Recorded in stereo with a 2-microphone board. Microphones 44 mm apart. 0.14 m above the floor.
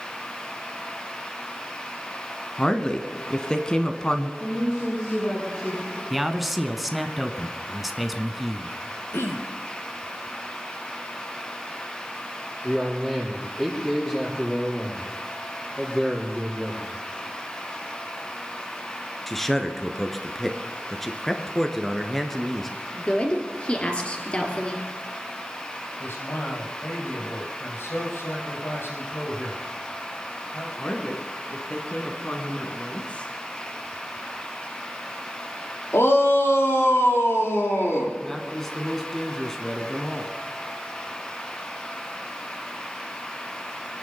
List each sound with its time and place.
2.6 s a woman speaking: 20° left (ahead or behind), 1.2 m
4.4 s a woman speaking: 25° left (ahead or behind), 7 m
6.1 s a man speaking: 5° right (ahead or behind), 1.1 m
9.1 s throat clearing: 80° left, 1.7 m
12.6 s a man speaking: 5° left (ahead or behind), 4 m
19.3 s a man speaking: 10° left (ahead or behind), 1.7 m
22.9 s a woman speaking: 30° left (ahead or behind), 3 m
26.0 s a man speaking: 70° left (ahead or behind), 5.5 m
30.8 s a woman speaking: 30° left (ahead or behind), 2 m
35.9 s a shout: 70° left (ahead or behind), 4 m
38.2 s a man speaking: 5° left (ahead or behind), 1.7 m